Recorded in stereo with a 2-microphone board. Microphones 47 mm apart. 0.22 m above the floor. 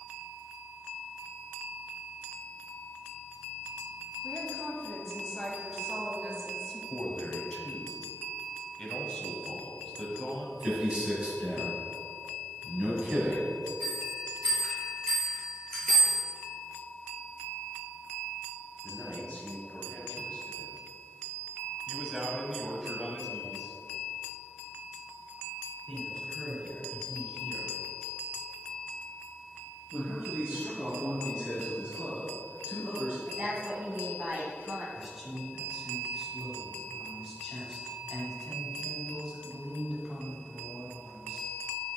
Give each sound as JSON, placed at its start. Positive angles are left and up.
{"t": 4.2, "sound": "a woman speaking", "side_deg": 5, "distance_m": 1.1}
{"t": 6.9, "sound": "a man speaking", "side_deg": 25, "distance_m": 1.1}
{"t": 10.6, "sound": "a man speaking", "side_deg": -25, "distance_m": 1.8}
{"t": 13.8, "sound": "a bell", "side_deg": 15, "distance_m": 2.5}
{"t": 18.8, "sound": "a man speaking", "side_deg": 35, "distance_m": 1.3}
{"t": 21.9, "sound": "a man speaking", "side_deg": -5, "distance_m": 1.0}
{"t": 25.9, "sound": "a man speaking", "side_deg": 10, "distance_m": 3.0}
{"t": 29.9, "sound": "a man speaking", "side_deg": -15, "distance_m": 2.0}
{"t": 33.3, "sound": "a woman speaking", "side_deg": -35, "distance_m": 1.4}
{"t": 35.0, "sound": "a man speaking", "side_deg": 0, "distance_m": 1.9}